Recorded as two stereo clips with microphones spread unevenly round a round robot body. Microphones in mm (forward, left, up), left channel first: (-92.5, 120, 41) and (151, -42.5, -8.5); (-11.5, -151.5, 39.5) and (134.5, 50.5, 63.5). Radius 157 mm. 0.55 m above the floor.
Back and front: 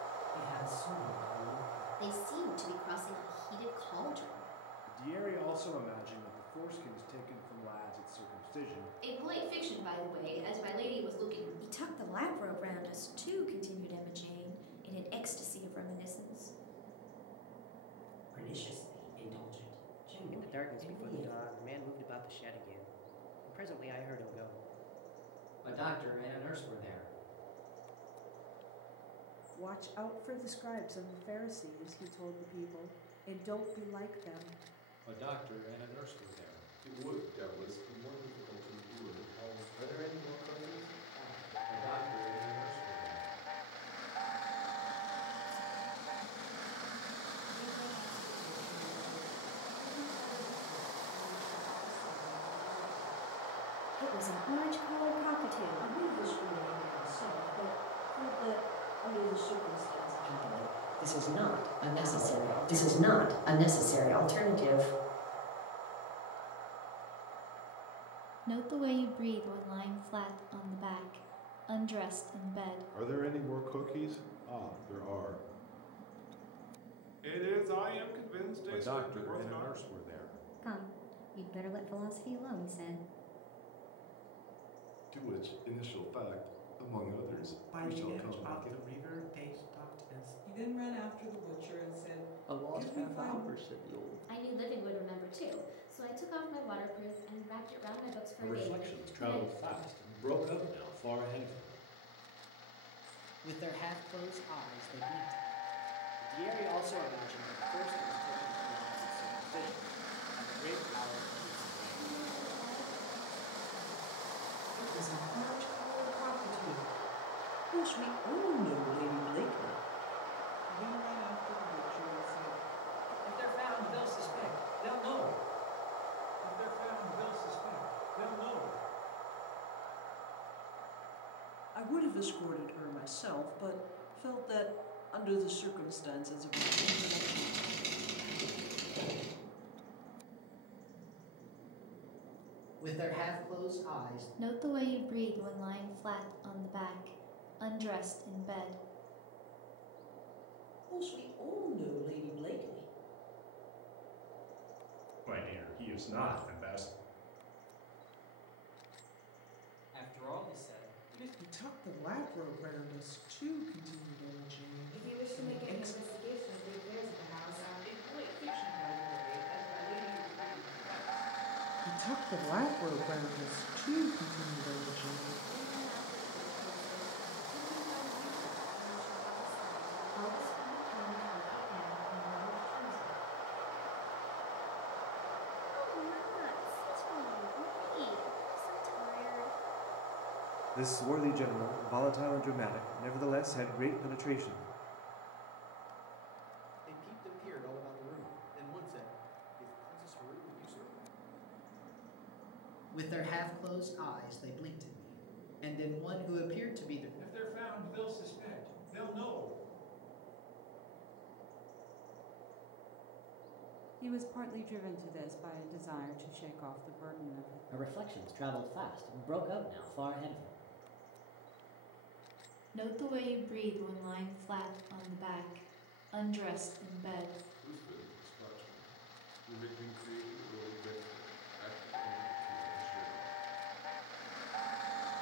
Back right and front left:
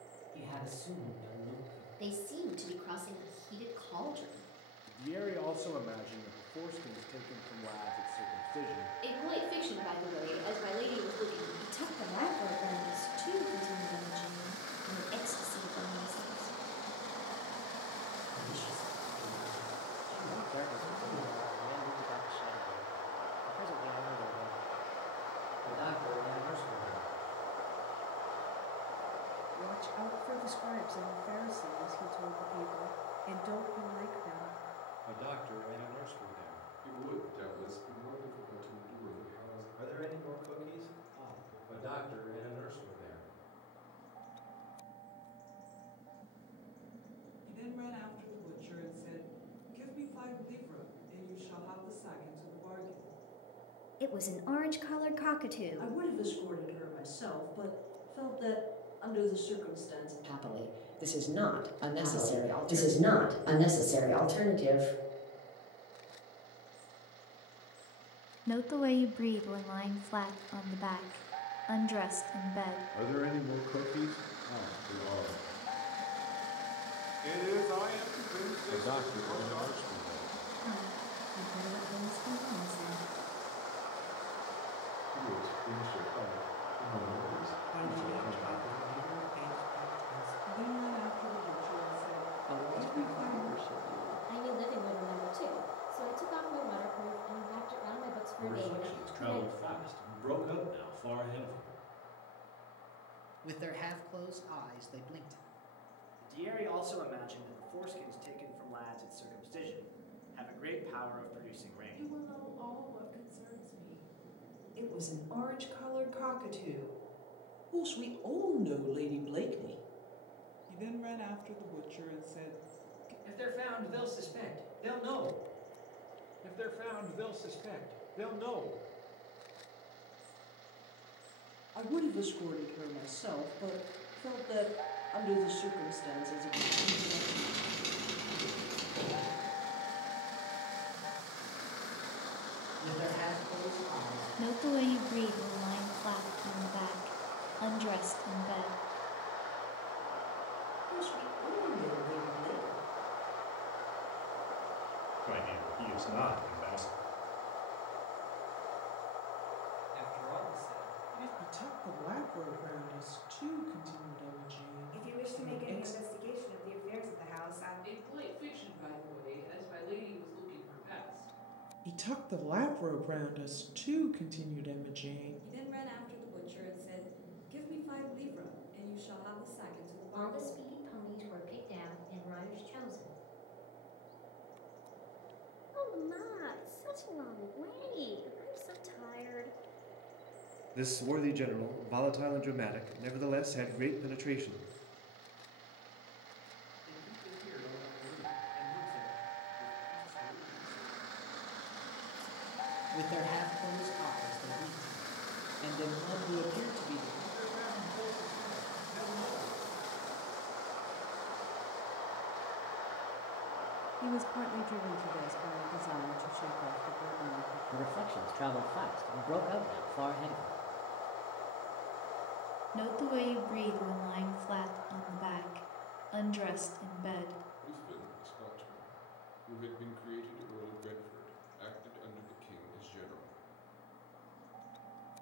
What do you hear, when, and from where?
0.3 s a man speaking: 120° left, 2 m
2.0 s a woman speaking: 105° left, 1.2 m
4.9 s a man speaking: straight behind, 0.7 m
9.0 s a woman speaking: 15° right, 1.8 m
11.6 s a woman speaking: straight behind, 1.0 m
18.3 s a woman speaking: 115° right, 3 m
20.3 s a man speaking: 160° right, 0.6 m
25.6 s a man speaking: 115° left, 2 m
29.6 s a woman speaking: 60° left, 1.0 m
35.1 s a man speaking: 5° left, 1.2 m
36.8 s a man speaking: 40° left, 3 m
39.8 s a man speaking: 90° left, 1.8 m
41.7 s a man speaking: 140° left, 1.9 m
47.5 s a woman speaking: 80° left, 3.5 m
54.0 s a woman speaking: 140° right, 0.8 m
55.8 s a woman speaking: 135° right, 1.5 m
60.2 s a woman speaking: 10° right, 1.3 m
62.0 s a woman speaking: 125° left, 2 m
68.5 s a woman speaking: 65° right, 0.6 m
72.9 s a man speaking: 115° right, 1.0 m
77.2 s a man speaking: 30° right, 1.5 m
78.7 s a man speaking: 85° right, 0.6 m
80.6 s a woman speaking: 50° left, 1.1 m
85.1 s a man speaking: 130° left, 1.2 m
87.7 s a man speaking: 65° right, 1.8 m
90.5 s a woman speaking: 90° left, 3 m
92.5 s a man speaking: 25° left, 0.8 m
94.3 s a woman speaking: 175° left, 1.1 m
98.4 s a man speaking: 85° left, 1.4 m
103.4 s a man speaking: 80° left, 0.7 m
106.2 s a man speaking: 75° left, 1.3 m
111.9 s a woman speaking: 70° left, 3 m
114.8 s a woman speaking: 5° right, 2.5 m
117.7 s a woman speaking: 95° left, 1.0 m
120.7 s a woman speaking: 5° left, 0.8 m
123.2 s a man speaking: 55° left, 2.5 m
126.4 s a man speaking: 35° right, 1.2 m
131.8 s a woman speaking: 120° left, 0.9 m
136.5 s frying: 25° left, 3 m
142.8 s a man speaking: 35° left, 1.5 m
144.4 s a woman speaking: 85° right, 0.9 m
150.9 s a woman speaking: 140° right, 2 m
155.3 s a man speaking: 75° right, 1.9 m
159.9 s a man speaking: 65° left, 2 m
161.4 s a woman speaking: 110° left, 1.0 m
164.9 s a woman speaking: 130° right, 2 m
167.8 s a woman speaking: 80° left, 2.5 m
171.8 s a woman speaking: 45° left, 0.6 m
175.4 s a woman speaking: 10° left, 2.5 m
180.1 s a woman speaking: 160° right, 3.5 m
185.7 s a woman speaking: 175° right, 0.7 m
190.8 s a man speaking: 55° left, 0.7 m
196.9 s a man speaking: 50° left, 1.7 m
202.9 s a man speaking: 170° right, 0.8 m
207.2 s a man speaking: 120° left, 3.5 m
214.0 s a woman speaking: 75° right, 0.6 m
217.7 s a man speaking: 55° right, 0.7 m
222.7 s a woman speaking: 85° right, 1.1 m
227.6 s a man speaking: straight behind, 1.2 m